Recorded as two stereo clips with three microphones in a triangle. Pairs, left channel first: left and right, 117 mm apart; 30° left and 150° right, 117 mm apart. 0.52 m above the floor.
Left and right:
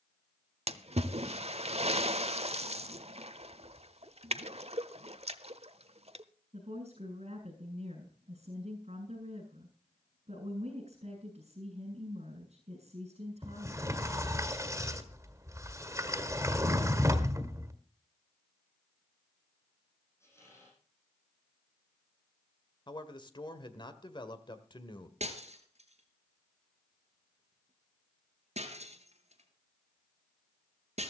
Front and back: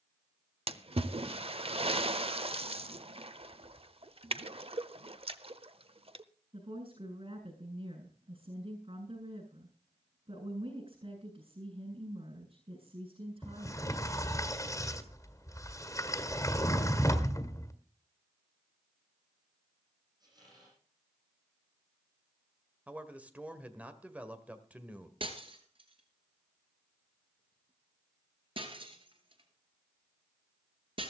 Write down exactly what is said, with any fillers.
The voice grew rapidly nearer, ascending from the river, but when we expected to see him emerge, it ceased entirely. However, the storm had not developed up to noon.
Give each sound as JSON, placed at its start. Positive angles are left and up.
{"t": 0.7, "sound": "a splash", "azimuth_deg": -115, "distance_m": 0.9}
{"t": 6.5, "sound": "a woman speaking", "azimuth_deg": -110, "distance_m": 7.0}
{"t": 13.4, "sound": "a sliding door", "azimuth_deg": -30, "distance_m": 1.6}
{"t": 20.2, "sound": "a squeak", "azimuth_deg": 155, "distance_m": 9.5}
{"t": 22.9, "sound": "a man speaking", "azimuth_deg": 135, "distance_m": 1.6}
{"t": 25.2, "sound": "breaking glass", "azimuth_deg": -110, "distance_m": 2.0}